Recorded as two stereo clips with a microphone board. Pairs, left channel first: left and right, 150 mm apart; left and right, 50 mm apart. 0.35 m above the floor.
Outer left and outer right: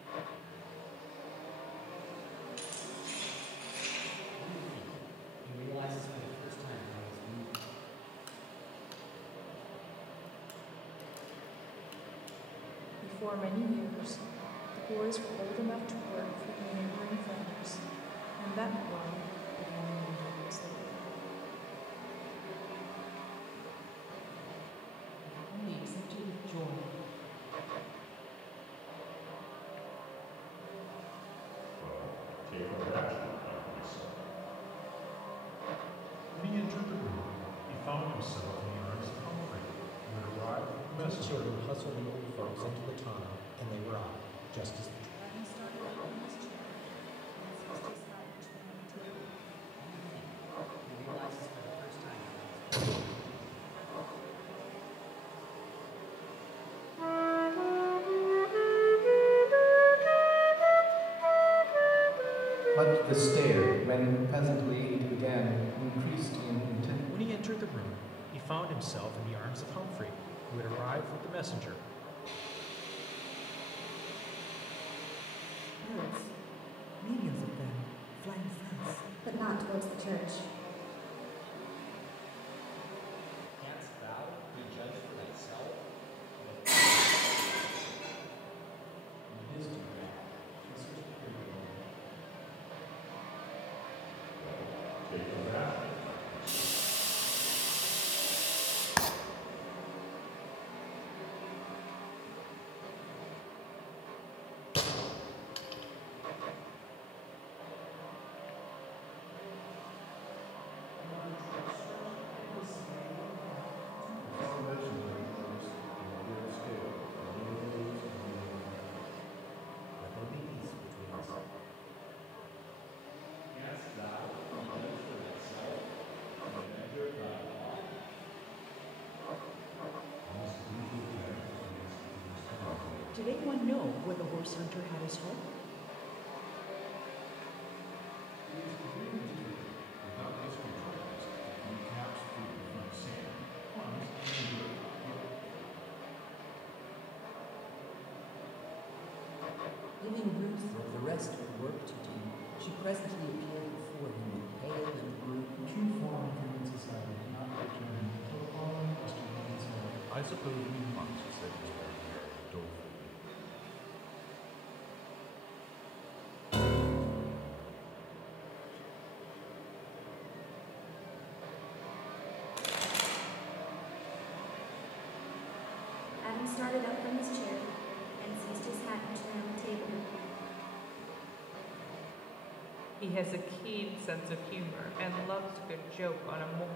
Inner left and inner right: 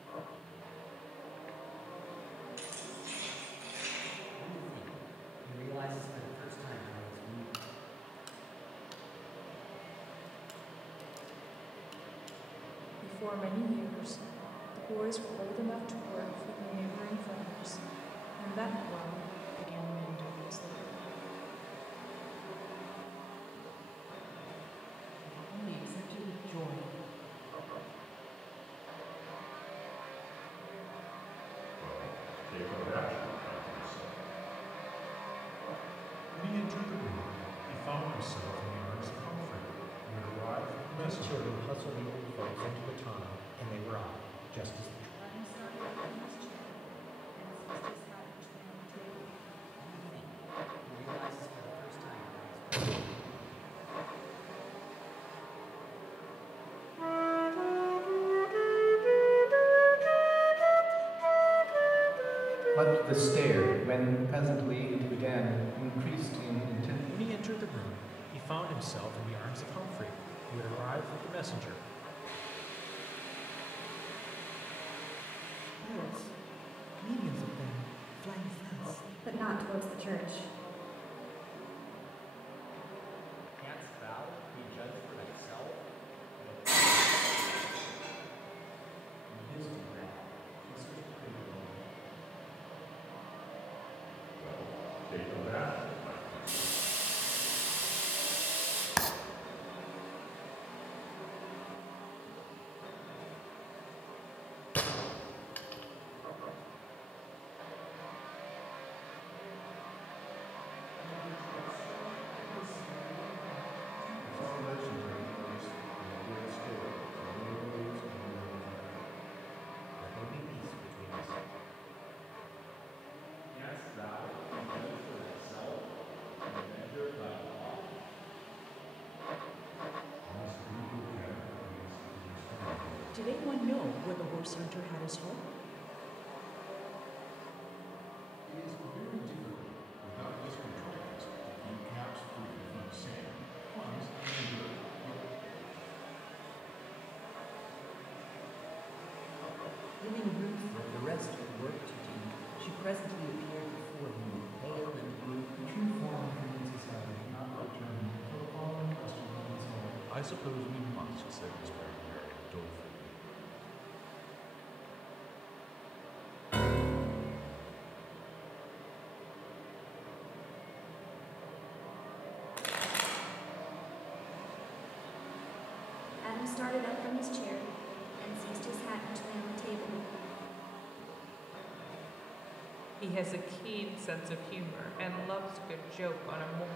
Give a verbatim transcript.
For many years, the boys were old enough to work for the neighboring farmers, and that one began the winter season. Only accepted with joy. Take a back, when he entered the room, he found himself in the arms of Humphrey, who had arrived with the messenger who hustled the old folks into the tunnel, and they were out, just as But the stare, when presently it began, increased in intensity. When he entered the room, he found himself in the arms of Humphrey, who had arrived with the messenger. Birds, millions of them, flying fence, but not towards the church. Canst thou be judged for thyself? In his degree, he searched for the Lord. Take them back. Did anyone know where the horse hunter had his home? It is very difficult without this controls to caps food from sand, plums, and dirt. Leaving room for the rest of the work to do, she presently appeared before him, pale and blue, the true form of human society, not returned, till all was to be his own. I suppose we must, said Miss Barry, dolefully. Adam started up from his chair and seized his hat and slammed the table. He has a keen sense of humor and loves a good joke on a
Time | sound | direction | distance
2.6 | keys jangling | 75° right (ahead or behind) | 2.5 m
4.4 | a man speaking | 55° right (ahead or behind) | 2.5 m
7.5 | a crack | 10° right (ahead or behind) | 1.1 m
13.0 | a woman speaking | 5° left (ahead or behind) | 1.1 m
18.9 | a woman speaking | 20° left (ahead or behind) | 0.9 m
25.2 | a woman speaking | 40° left (ahead or behind) | 2 m
31.8 | a man speaking | 70° right (ahead or behind) | 4.5 m
36.3 | a man speaking | 10° left (ahead or behind) | 1.8 m
41.0 | a man speaking | 35° right (ahead or behind) | 1.3 m
45.2 | a woman speaking | 25° right (ahead or behind) | 1.7 m
49.8 | a man speaking | centre (ahead or behind) | 1.9 m
52.7 | an explosion | 25° right (ahead or behind) | 0.5 m
57.0 | a flute | 10° right (ahead or behind) | 0.6 m
62.8 | a man speaking | 30° right (ahead or behind) | 2 m
67.1 | a man speaking | 5° right (ahead or behind) | 0.9 m
72.2 | a hiss | 50° left (ahead or behind) | 1.9 m
75.8 | a man speaking | 15° left (ahead or behind) | 0.8 m
79.2 | a woman speaking | 30° right (ahead or behind) | 1.2 m
83.6 | a man speaking | 40° left (ahead or behind) | 1.6 m
86.7 | breaking glass | 85° right | 5 m
89.3 | a man speaking | 55° right (ahead or behind) | 4.5 m
94.4 | a man speaking | 45° left (ahead or behind) | 5 m
96.5 | frying | 55° right (ahead or behind) | 3 m
99.0 | writing | 5° left (ahead or behind) | 0.6 m
104.8 | a gunshot | 40° left (ahead or behind) | 0.7 m
111.0 | a woman speaking | 60° right (ahead or behind) | 4.5 m
114.2 | a man speaking | 10° right (ahead or behind) | 2.5 m
120.0 | a man speaking | 20° right (ahead or behind) | 1.4 m
123.5 | a man speaking | 45° left (ahead or behind) | 3 m
130.2 | a man speaking | 45° right (ahead or behind) | 2.0 m
133.1 | a woman speaking | 10° left (ahead or behind) | 0.8 m
138.5 | a man speaking | 15° right (ahead or behind) | 3 m
144.2 | a rattle | 50° right (ahead or behind) | 2.0 m
150.0 | a woman speaking | 30° left (ahead or behind) | 1.2 m
155.6 | a man speaking | 35° left (ahead or behind) | 3 m
160.1 | a man speaking | 10° right (ahead or behind) | 1.1 m
166.5 | a piano | 45° left (ahead or behind) | 1.7 m
172.6 | a pop | 40° left (ahead or behind) | 1.8 m
176.2 | a woman speaking | 10° left (ahead or behind) | 1.3 m
183.0 | a woman speaking | 10° left (ahead or behind) | 0.9 m